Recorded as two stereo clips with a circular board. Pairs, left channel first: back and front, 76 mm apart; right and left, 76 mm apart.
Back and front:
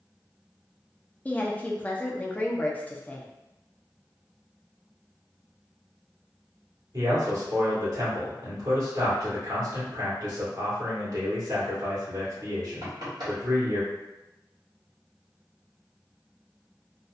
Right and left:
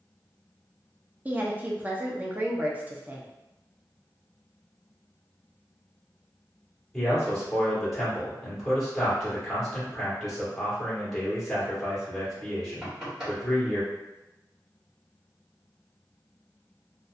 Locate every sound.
1.2 s a woman speaking: 135° left, 0.6 m
6.9 s a man speaking: straight ahead, 1.8 m
12.8 s knocking: 10° left, 1.9 m